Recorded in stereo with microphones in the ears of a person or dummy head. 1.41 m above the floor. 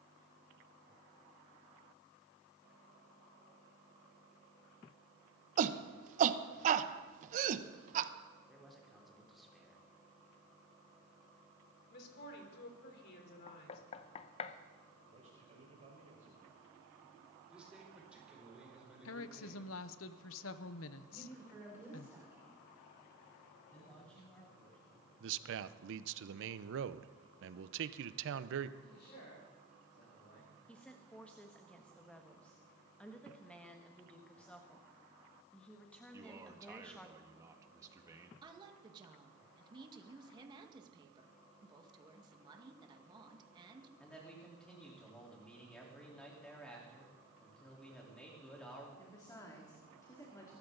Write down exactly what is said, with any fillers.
There was accountable despair. Miss Cordy threw up her hands and eyes. What's to do with nothing else? This day particularly has been... Paroxysm lasted for several minutes. This path leads to the main road and will take you to town very... Sure, said the boy. He sent forces against the rebels under the command of the Duke of Suffolk, and he returned you them a very sharp... You are tired, are you not, Mister Vane? I like the job and mean to use him and his paper, both to earn some money that I want and... And that we continue to hold a meeting every night thereafter until we have made good our... And besides, isn't much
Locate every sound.
5.6 s a shout: 50° right (ahead or behind), 1.0 m
8.5 s a man speaking: 5° right (ahead or behind), 3.5 m
11.9 s a woman speaking: 60° left (ahead or behind), 4 m
13.5 s knocking: 35° left (ahead or behind), 0.7 m
15.1 s a man speaking: 35° right (ahead or behind), 5.5 m
17.5 s a man speaking: 10° right (ahead or behind), 6 m
19.1 s a woman speaking: 70° left (ahead or behind), 1.0 m
21.1 s a woman speaking: 10° right (ahead or behind), 5.5 m
23.7 s a man speaking: 10° left (ahead or behind), 9.5 m
25.2 s a man speaking: 80° right, 0.8 m
28.8 s a man speaking: 45° left (ahead or behind), 6 m
30.7 s a woman speaking: 5° left (ahead or behind), 1.7 m
36.1 s a man speaking: 20° right (ahead or behind), 1.8 m
38.4 s a woman speaking: 25° right (ahead or behind), 1.7 m
44.0 s a man speaking: 5° left (ahead or behind), 4 m
49.0 s a woman speaking: 20° left (ahead or behind), 2.5 m